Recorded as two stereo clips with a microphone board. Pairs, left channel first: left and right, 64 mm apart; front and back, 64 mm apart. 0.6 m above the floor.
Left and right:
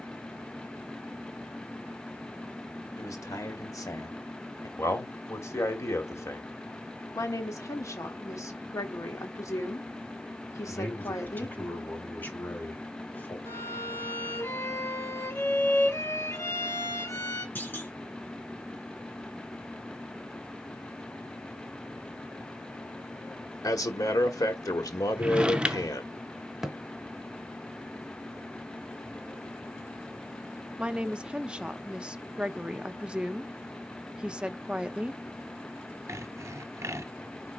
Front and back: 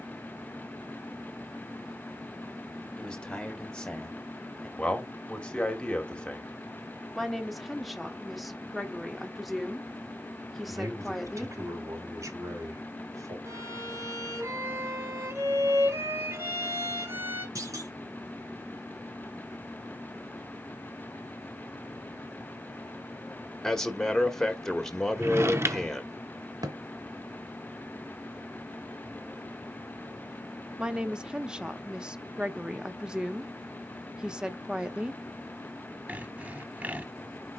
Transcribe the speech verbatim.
He was tired and sad. Well, what's the idea of the thing? My name is Henshaw, Miss Gregory, I presume, he said quietly. The particular one was Ray Falk. As a matter of fact, there was nothing in the can. My name is Henshaw, Miss Gregory, I presume, he said quietly.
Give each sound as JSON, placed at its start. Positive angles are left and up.
{"t": 3.0, "sound": "a man speaking", "azimuth_deg": 75, "distance_m": 2.0}
{"t": 4.8, "sound": "a man speaking", "azimuth_deg": 70, "distance_m": 1.8}
{"t": 7.2, "sound": "a woman speaking", "azimuth_deg": 90, "distance_m": 1.4}
{"t": 10.7, "sound": "a man speaking", "azimuth_deg": 150, "distance_m": 4.0}
{"t": 13.4, "sound": "a violin", "azimuth_deg": 140, "distance_m": 3.5}
{"t": 17.6, "sound": "a clunk", "azimuth_deg": 150, "distance_m": 2.5}
{"t": 23.6, "sound": "a man speaking", "azimuth_deg": 80, "distance_m": 1.6}
{"t": 25.2, "sound": "a drawer", "azimuth_deg": -160, "distance_m": 0.6}
{"t": 26.6, "sound": "a thud", "azimuth_deg": -175, "distance_m": 1.5}
{"t": 30.8, "sound": "a woman speaking", "azimuth_deg": -130, "distance_m": 0.6}
{"t": 36.1, "sound": "sawing", "azimuth_deg": -120, "distance_m": 0.8}